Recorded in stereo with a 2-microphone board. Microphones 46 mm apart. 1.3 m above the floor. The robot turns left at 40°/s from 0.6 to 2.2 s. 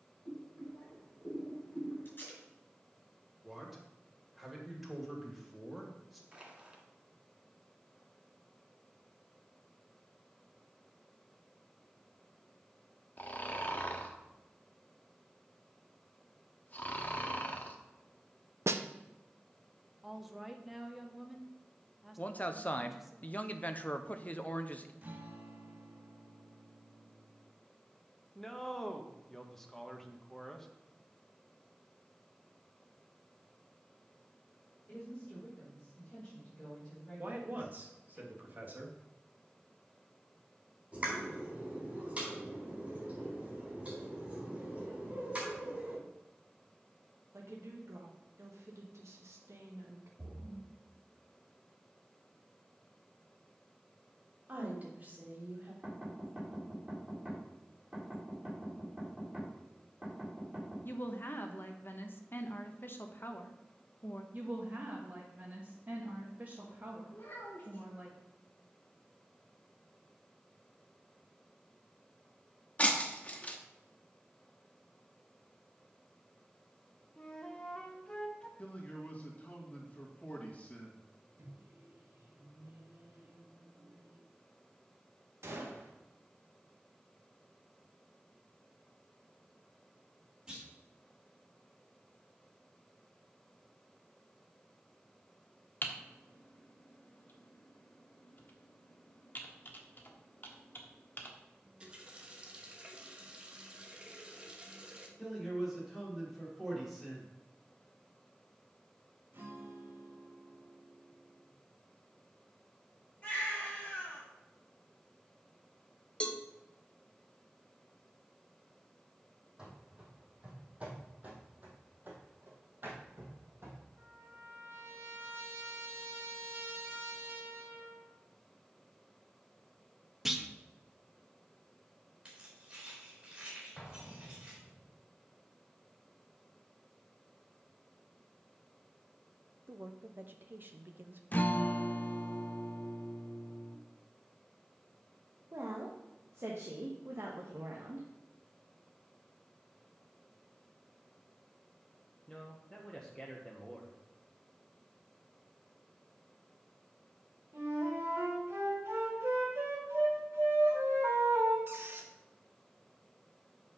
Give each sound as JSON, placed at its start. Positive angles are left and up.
{"t": 0.2, "sound": "boiling", "side_deg": 85, "distance_m": 4.5}
{"t": 2.0, "sound": "tape being pulled", "side_deg": 45, "distance_m": 4.5}
{"t": 3.4, "sound": "a man speaking", "side_deg": -5, "distance_m": 2.0}
{"t": 6.3, "sound": "crushing", "side_deg": -25, "distance_m": 2.0}
{"t": 13.2, "sound": "snoring", "side_deg": 35, "distance_m": 0.9}
{"t": 18.7, "sound": "a snare drum", "side_deg": -65, "distance_m": 0.6}
{"t": 20.0, "sound": "a woman speaking", "side_deg": -5, "distance_m": 1.0}
{"t": 22.2, "sound": "a man speaking", "side_deg": 35, "distance_m": 0.6}
{"t": 25.0, "sound": "a guitar", "side_deg": -35, "distance_m": 1.3}
{"t": 28.4, "sound": "a man speaking", "side_deg": 5, "distance_m": 1.1}
{"t": 34.9, "sound": "a woman speaking", "side_deg": 25, "distance_m": 4.0}
{"t": 37.2, "sound": "a man speaking", "side_deg": -40, "distance_m": 1.6}
{"t": 40.9, "sound": "a pop", "side_deg": -25, "distance_m": 4.0}
{"t": 47.3, "sound": "a woman speaking", "side_deg": -80, "distance_m": 1.4}
{"t": 50.2, "sound": "a splash", "side_deg": -55, "distance_m": 2.0}
{"t": 54.5, "sound": "a woman speaking", "side_deg": -35, "distance_m": 3.0}
{"t": 55.8, "sound": "knocking", "side_deg": -20, "distance_m": 4.0}
{"t": 60.9, "sound": "a woman speaking", "side_deg": 50, "distance_m": 1.0}
{"t": 64.3, "sound": "a woman speaking", "side_deg": -50, "distance_m": 1.5}
{"t": 67.1, "sound": "a child speaking", "side_deg": 45, "distance_m": 2.5}
{"t": 72.8, "sound": "breaking glass", "side_deg": 30, "distance_m": 0.9}
{"t": 77.2, "sound": "a flute", "side_deg": 15, "distance_m": 0.8}
{"t": 78.6, "sound": "a man speaking", "side_deg": 30, "distance_m": 2.5}
{"t": 81.4, "sound": "a microwave", "side_deg": -60, "distance_m": 1.7}
{"t": 85.4, "sound": "a gunshot", "side_deg": -70, "distance_m": 1.7}
{"t": 90.5, "sound": "a clunk", "side_deg": -15, "distance_m": 4.0}
{"t": 95.8, "sound": "typing on a keyboard", "side_deg": 45, "distance_m": 1.2}
{"t": 101.6, "sound": "a running tap", "side_deg": -20, "distance_m": 1.2}
{"t": 105.2, "sound": "a man speaking", "side_deg": 0, "distance_m": 3.5}
{"t": 109.3, "sound": "a guitar", "side_deg": -50, "distance_m": 3.0}
{"t": 113.2, "sound": "a baby crying", "side_deg": 30, "distance_m": 4.5}
{"t": 116.2, "sound": "a cowbell", "side_deg": 25, "distance_m": 0.8}
{"t": 119.6, "sound": "running footsteps", "side_deg": -15, "distance_m": 3.0}
{"t": 124.0, "sound": "a trumpet", "side_deg": -70, "distance_m": 3.0}
{"t": 130.2, "sound": "a clunk", "side_deg": -10, "distance_m": 0.8}
{"t": 132.2, "sound": "keys jangling", "side_deg": -20, "distance_m": 4.0}
{"t": 133.8, "sound": "an explosion", "side_deg": 10, "distance_m": 1.2}
{"t": 139.7, "sound": "a woman speaking", "side_deg": -45, "distance_m": 0.7}
{"t": 141.3, "sound": "a guitar", "side_deg": 35, "distance_m": 0.5}
{"t": 145.5, "sound": "a woman speaking", "side_deg": -65, "distance_m": 1.1}
{"t": 152.3, "sound": "a man speaking", "side_deg": 10, "distance_m": 1.0}
{"t": 157.5, "sound": "a flute", "side_deg": -65, "distance_m": 3.0}
{"t": 161.7, "sound": "a squeak", "side_deg": -55, "distance_m": 1.1}